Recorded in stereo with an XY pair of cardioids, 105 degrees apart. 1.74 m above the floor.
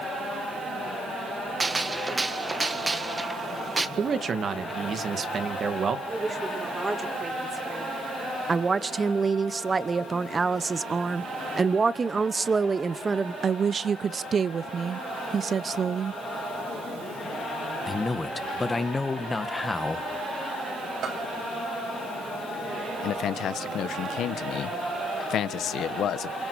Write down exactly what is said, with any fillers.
The rich are not at ease in spending their wealth. I wish we had a larger acquaintance here. I watched him leaning slightly upon Alice's arm and walking on slowly in front of... I wish you could stay with me, he said slowly. I know it, but I know not how. And a fantastic notion came to me. Fantasy it was,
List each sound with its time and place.
1.6 s a gunshot: 15° right, 1.8 m
4.0 s a man speaking: 45° right, 2.5 m
6.1 s a woman speaking: 20° right, 6 m
8.5 s a woman speaking: 25° right, 1.0 m
13.4 s a woman speaking: 40° right, 0.8 m
17.9 s a man speaking: 20° left, 2.0 m
21.0 s a bell: 55° right, 9.5 m
23.0 s a man speaking: 70° left, 1.4 m